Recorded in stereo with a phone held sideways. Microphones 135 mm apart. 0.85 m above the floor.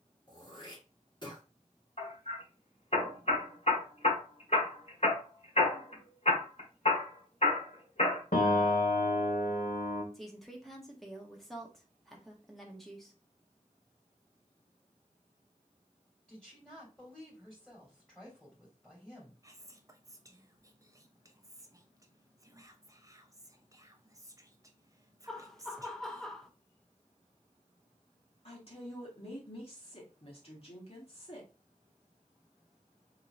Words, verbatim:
Season three pounds of veal with salt, pepper and lemon juice. Did she not believe herself trifled with by him? A secret stew, it leaked and snaked throughout the house and down the street. From lips to lip. I tell you, it made me sick, Mister Jenkins, sick.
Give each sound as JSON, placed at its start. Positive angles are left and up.
{"t": 0.3, "sound": "throat clearing", "side_deg": 35, "distance_m": 2.5}
{"t": 2.0, "sound": "hammering", "side_deg": 50, "distance_m": 2.0}
{"t": 8.3, "sound": "a piano", "side_deg": 65, "distance_m": 1.1}
{"t": 10.1, "sound": "a woman speaking", "side_deg": 0, "distance_m": 1.3}
{"t": 16.3, "sound": "a woman speaking", "side_deg": 5, "distance_m": 3.0}
{"t": 19.4, "sound": "whispering", "side_deg": -25, "distance_m": 0.6}
{"t": 25.3, "sound": "laughter", "side_deg": 5, "distance_m": 0.7}
{"t": 28.4, "sound": "a woman speaking", "side_deg": 45, "distance_m": 1.8}